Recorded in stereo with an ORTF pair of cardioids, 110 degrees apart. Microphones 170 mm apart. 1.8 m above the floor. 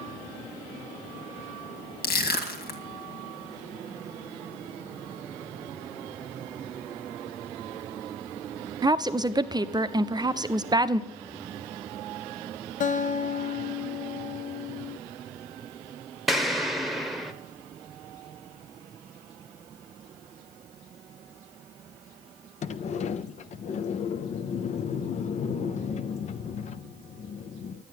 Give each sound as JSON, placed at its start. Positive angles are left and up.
{"t": 2.0, "sound": "crushing", "azimuth_deg": 70, "distance_m": 2.0}
{"t": 8.8, "sound": "a woman speaking", "azimuth_deg": -25, "distance_m": 0.7}
{"t": 12.8, "sound": "a guitar", "azimuth_deg": 50, "distance_m": 0.9}
{"t": 16.3, "sound": "an explosion", "azimuth_deg": 0, "distance_m": 1.2}
{"t": 22.6, "sound": "a sliding door", "azimuth_deg": 45, "distance_m": 0.6}